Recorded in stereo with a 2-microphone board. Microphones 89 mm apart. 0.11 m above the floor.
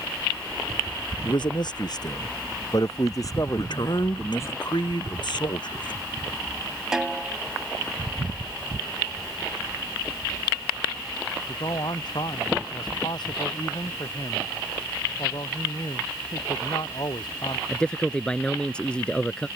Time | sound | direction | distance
1.2 | a man speaking | 60° left (ahead or behind) | ?
3.5 | a man speaking | 55° left (ahead or behind) | ?
6.9 | a snare drum | 5° right (ahead or behind) | ?
11.5 | a man speaking | 55° left (ahead or behind) | ?
17.7 | a man speaking | 10° left (ahead or behind) | ?